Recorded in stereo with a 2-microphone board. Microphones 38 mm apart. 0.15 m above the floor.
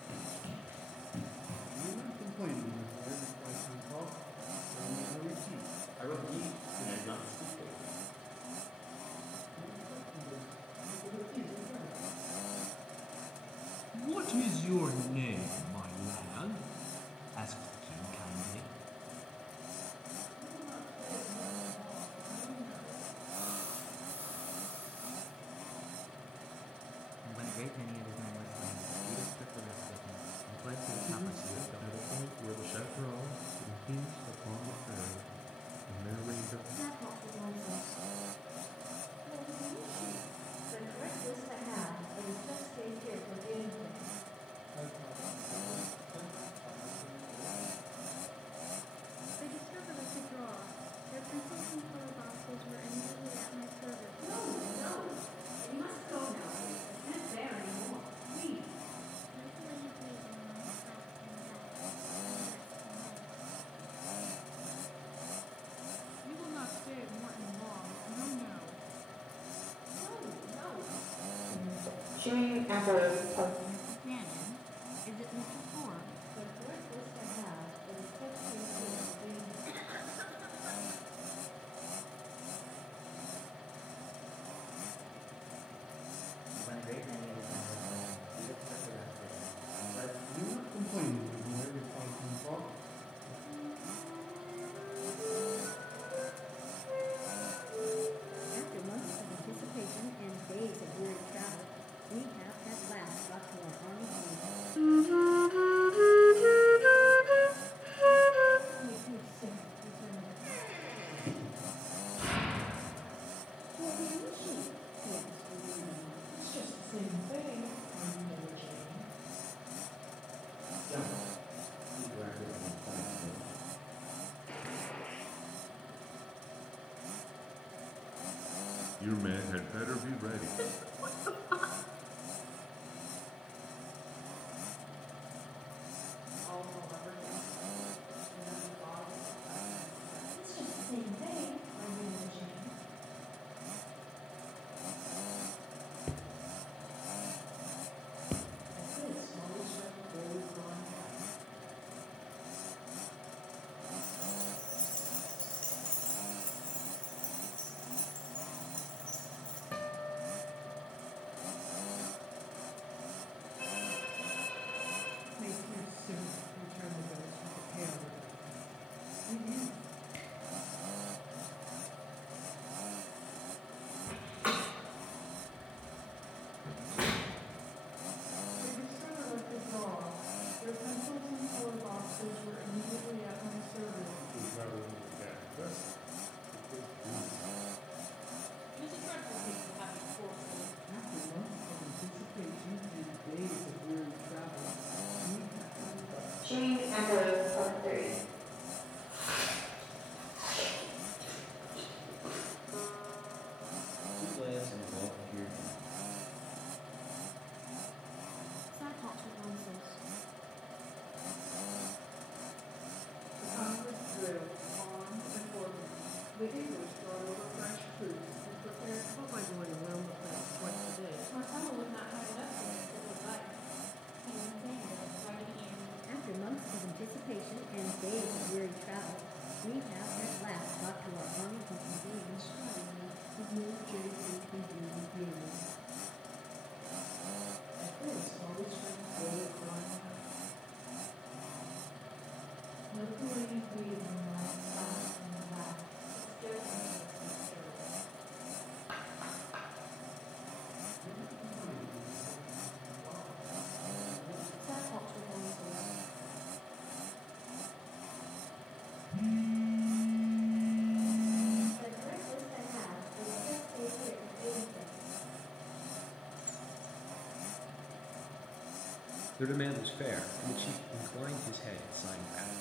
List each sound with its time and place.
0.1 s running footsteps: 90° right, 7 m; by 1.6 s 80° right, 5.5 m
1.7 s a man speaking: 30° right (ahead or behind), 2.5 m
6.0 s a man speaking: 60° left (ahead or behind), 4.5 m
9.6 s a man speaking: 40° right (ahead or behind), 5.5 m
13.9 s a man speaking: 15° left (ahead or behind), 1.2 m
20.4 s a woman speaking: 75° right (ahead or behind), 7.5 m
23.3 s a splash: 75° right (ahead or behind), 3 m
27.2 s a man speaking: 10° right (ahead or behind), 1.0 m
31.1 s a man speaking: 25° right (ahead or behind), 1.3 m
36.7 s a woman speaking: 35° left (ahead or behind), 1.6 m
39.3 s a woman speaking: 30° right (ahead or behind), 3.5 m
40.7 s a woman speaking: centre (ahead or behind), 7 m
44.7 s a woman speaking: 15° right (ahead or behind), 5.5 m
49.4 s a woman speaking: 35° left (ahead or behind), 1.8 m
54.2 s a woman speaking: 65° right (ahead or behind), 9.5 m
59.4 s a woman speaking: 50° right (ahead or behind), 1.6 m
66.2 s a woman speaking: 5° left (ahead or behind), 1.1 m
70.0 s a woman speaking: 5° left (ahead or behind), 6 m
71.5 s chewing: 90° right, 2.5 m
73.6 s a woman speaking: 15° left (ahead or behind), 1.3 m
76.3 s a woman speaking: 70° right (ahead or behind), 3 m
79.7 s a cough: 55° right (ahead or behind), 1.7 m
86.5 s a man speaking: 40° left (ahead or behind), 6 m
90.3 s a man speaking: 10° right (ahead or behind), 3 m
93.4 s a flute: 45° right (ahead or behind), 7.5 m
98.5 s a woman speaking: 60° left (ahead or behind), 2 m
104.8 s a flute: 30° right (ahead or behind), 0.5 m
108.7 s a woman speaking: 5° left (ahead or behind), 6.5 m
110.4 s a squeak: 45° right (ahead or behind), 2 m
112.2 s an explosion: 20° right (ahead or behind), 8 m
113.8 s a woman speaking: 70° left (ahead or behind), 4 m
116.3 s a woman speaking: 70° right (ahead or behind), 5 m
120.9 s a man speaking: 65° right (ahead or behind), 6.5 m
124.5 s a gunshot: 35° left (ahead or behind), 1.7 m
129.0 s a man speaking: 40° right (ahead or behind), 1.4 m
130.6 s laughter: 40° left (ahead or behind), 1.4 m
136.4 s a woman speaking: 40° right (ahead or behind), 8 m
140.4 s a woman speaking: 65° right (ahead or behind), 8 m
146.1 s hammering: 10° right (ahead or behind), 1.6 m
148.7 s a woman speaking: 65° right (ahead or behind), 6.5 m
154.0 s keys jangling: 30° left (ahead or behind), 2.5 m
159.7 s a guitar: 35° left (ahead or behind), 3.5 m
163.6 s a violin: 35° left (ahead or behind), 4.5 m
165.2 s a woman speaking: 60° right (ahead or behind), 3 m
170.1 s a camera shutter: 70° right (ahead or behind), 2.5 m
174.1 s a door slam: 45° right (ahead or behind), 6 m
178.6 s a woman speaking: 40° right (ahead or behind), 8 m
184.2 s a man speaking: 30° right (ahead or behind), 3 m
188.8 s a woman speaking: 5° right (ahead or behind), 4 m
190.9 s a woman speaking: 50° left (ahead or behind), 3 m
195.8 s chewing: 45° right (ahead or behind), 7 m
202.7 s a guitar: 55° left (ahead or behind), 2.5 m
204.0 s a man speaking: 5° left (ahead or behind), 4.5 m
208.7 s a woman speaking: 35° right (ahead or behind), 1.5 m
213.4 s a woman speaking: 40° right (ahead or behind), 4.5 m
219.1 s a woman speaking: 25° right (ahead or behind), 1.3 m
221.3 s a woman speaking: centre (ahead or behind), 5.5 m
226.1 s a woman speaking: 40° left (ahead or behind), 2.5 m
231.9 s a woman speaking: 20° left (ahead or behind), 2.5 m
237.8 s a woman speaking: 50° right (ahead or behind), 8.5 m
242.9 s a woman speaking: 75° right (ahead or behind), 6.5 m
246.1 s a woman speaking: 50° right (ahead or behind), 8.5 m
248.9 s knocking: 60° right (ahead or behind), 5.5 m
251.0 s a man speaking: 75° right (ahead or behind), 9.5 m
254.6 s a woman speaking: 35° left (ahead or behind), 5.5 m
259.1 s a phone buzzing: 30° right (ahead or behind), 7 m
261.8 s a woman speaking: 70° right (ahead or behind), 8.5 m
266.4 s keys jangling: 35° right (ahead or behind), 1.0 m
269.4 s a man speaking: 50° left (ahead or behind), 1.8 m